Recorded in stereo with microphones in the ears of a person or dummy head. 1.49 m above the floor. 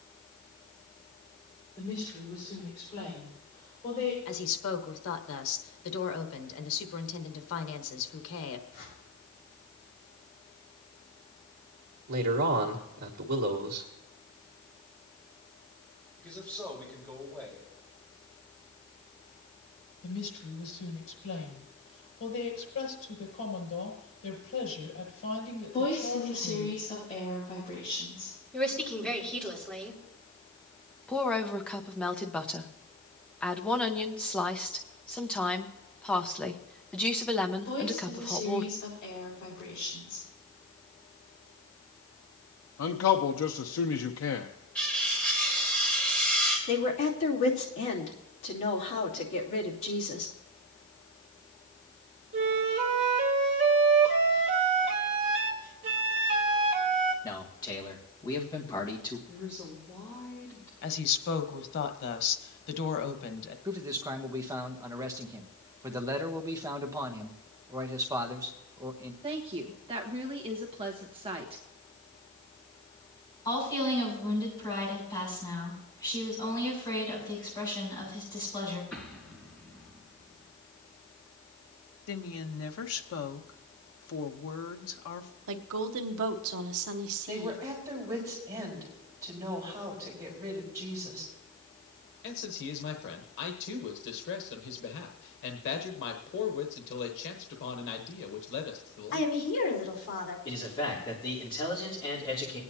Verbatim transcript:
The mystery was soon explained. Well, they... As he spoke or thought thus, the door opened, and the Superintendent of Finances, Fouquet... Later on, at the Willows... Because if so, we can go away. The mystery was soon explained. Well, they expressed to the Commandant their pleasure at finding that... Voice in a series of air vibrations. You are speaking very heedlessly. Pour over a cup of melted butter. Add one onion, sliced, some thyme, parsley, the juice of a lemon, Voice and a cup of hot water. Voice of air vibrations. Uncouple just as soon as you can. They were at their wits' end to know how to get rid of Jesus. No, Taylor, we have been party to... There is a wide... As he spoke or thought thus, the door opened, and proof of this crime will be found on arresting him, for the letter will be found upon him, or at his father's, or in... Thank you. That really is a pleasant sight. All feeling of wounded pride had passed now. She was only afraid of the expression of his displeasure. Simeon never spoke, for words are... like golden boats on a sunny sea. They were at their wits' end to know how to get rid of Jesus. And since he is my friend, I too was distressed on his behalf, and badgered my poor wits until I chanced upon an idea which led us to the... I am here, little father. It is a fact that the intelligent and educated...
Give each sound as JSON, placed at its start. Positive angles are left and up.
{"t": 1.8, "sound": "a woman speaking", "side_deg": 25, "distance_m": 4.5}
{"t": 4.2, "sound": "a woman speaking", "side_deg": 80, "distance_m": 1.3}
{"t": 8.7, "sound": "a whoosh", "side_deg": 55, "distance_m": 6.0}
{"t": 12.1, "sound": "a man speaking", "side_deg": -80, "distance_m": 1.4}
{"t": 16.2, "sound": "a man speaking", "side_deg": 10, "distance_m": 4.5}
{"t": 20.0, "sound": "a woman speaking", "side_deg": 85, "distance_m": 7.5}
{"t": 25.7, "sound": "a woman speaking", "side_deg": 40, "distance_m": 7.5}
{"t": 28.5, "sound": "a woman speaking", "side_deg": 5, "distance_m": 3.0}
{"t": 31.1, "sound": "a woman speaking", "side_deg": 5, "distance_m": 0.9}
{"t": 37.6, "sound": "a woman speaking", "side_deg": 70, "distance_m": 5.0}
{"t": 42.8, "sound": "a man speaking", "side_deg": 80, "distance_m": 0.7}
{"t": 44.8, "sound": "cutlery clinking", "side_deg": 10, "distance_m": 4.0}
{"t": 46.7, "sound": "a woman speaking", "side_deg": 60, "distance_m": 3.0}
{"t": 52.3, "sound": "a flute", "side_deg": -30, "distance_m": 0.8}
{"t": 57.2, "sound": "a man speaking", "side_deg": 20, "distance_m": 1.7}
{"t": 59.3, "sound": "a woman speaking", "side_deg": 20, "distance_m": 2.5}
{"t": 60.8, "sound": "a woman speaking", "side_deg": 60, "distance_m": 1.1}
{"t": 63.6, "sound": "a man speaking", "side_deg": -15, "distance_m": 1.1}
{"t": 69.2, "sound": "a woman speaking", "side_deg": -25, "distance_m": 1.4}
{"t": 73.5, "sound": "a woman speaking", "side_deg": 25, "distance_m": 6.5}
{"t": 78.9, "sound": "an explosion", "side_deg": 10, "distance_m": 3.0}
{"t": 82.1, "sound": "a woman speaking", "side_deg": 75, "distance_m": 0.9}
{"t": 85.5, "sound": "a woman speaking", "side_deg": -70, "distance_m": 0.9}
{"t": 87.3, "sound": "a woman speaking", "side_deg": -15, "distance_m": 4.0}
{"t": 92.2, "sound": "a man speaking", "side_deg": 65, "distance_m": 1.1}
{"t": 99.1, "sound": "a woman speaking", "side_deg": 75, "distance_m": 3.5}
{"t": 100.5, "sound": "a man speaking", "side_deg": 25, "distance_m": 3.5}